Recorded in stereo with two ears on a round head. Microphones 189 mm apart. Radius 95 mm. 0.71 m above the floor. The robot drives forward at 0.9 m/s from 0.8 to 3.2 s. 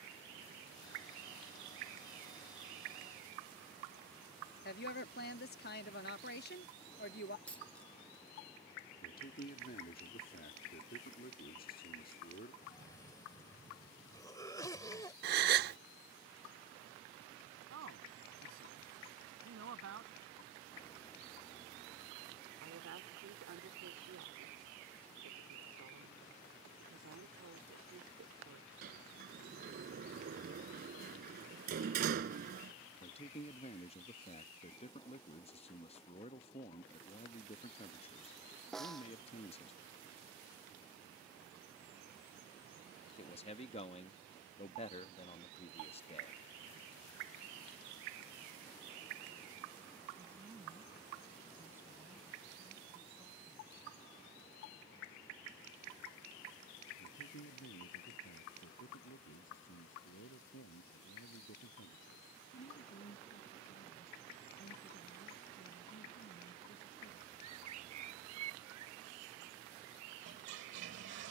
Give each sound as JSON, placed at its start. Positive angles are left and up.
{"t": 4.7, "sound": "a woman speaking", "side_deg": 45}
{"t": 7.5, "sound": "a dropped coin", "side_deg": 5}
{"t": 9.0, "sound": "a man speaking", "side_deg": 45}
{"t": 12.6, "sound": "a cough", "side_deg": 15}
{"t": 15.2, "sound": "a gasp", "side_deg": -50}
{"t": 17.7, "sound": "a man speaking", "side_deg": -65}
{"t": 22.6, "sound": "a woman speaking", "side_deg": -65}
{"t": 28.8, "sound": "a sliding door", "side_deg": -45}
{"t": 33.0, "sound": "a man speaking", "side_deg": 30}
{"t": 38.7, "sound": "a snare drum", "side_deg": 0}
{"t": 43.2, "sound": "a man speaking", "side_deg": 30}
{"t": 50.2, "sound": "a woman speaking", "side_deg": -10}
{"t": 57.0, "sound": "a man speaking", "side_deg": 60}
{"t": 62.5, "sound": "a woman speaking", "side_deg": 45}
{"t": 67.4, "sound": "a bird", "side_deg": -80}
{"t": 70.2, "sound": "a toilet flushing", "side_deg": -55}